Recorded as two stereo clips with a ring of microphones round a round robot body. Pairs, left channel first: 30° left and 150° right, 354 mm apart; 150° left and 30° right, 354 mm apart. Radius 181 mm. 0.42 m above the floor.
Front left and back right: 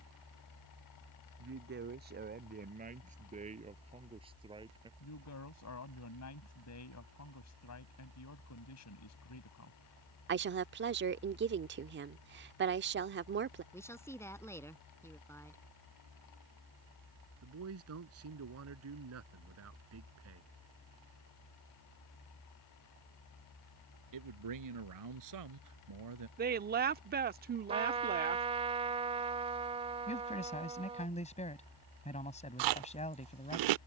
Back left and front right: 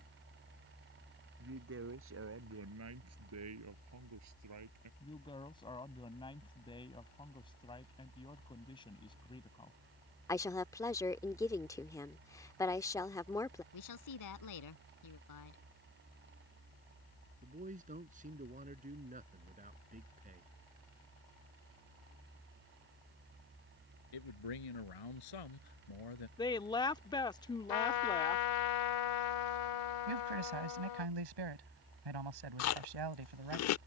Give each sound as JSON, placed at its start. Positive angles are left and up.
{"t": 1.4, "sound": "a woman speaking", "azimuth_deg": -90}
{"t": 5.0, "sound": "a woman speaking", "azimuth_deg": 75}
{"t": 10.3, "sound": "a woman speaking", "azimuth_deg": -135}
{"t": 13.7, "sound": "a woman speaking", "azimuth_deg": 115}
{"t": 17.4, "sound": "a man speaking", "azimuth_deg": -100}
{"t": 24.1, "sound": "a man speaking", "azimuth_deg": 175}
{"t": 26.4, "sound": "a woman speaking", "azimuth_deg": -145}
{"t": 27.7, "sound": "a trumpet", "azimuth_deg": 135}
{"t": 30.1, "sound": "a man speaking", "azimuth_deg": -40}
{"t": 32.6, "sound": "chewing", "azimuth_deg": -170}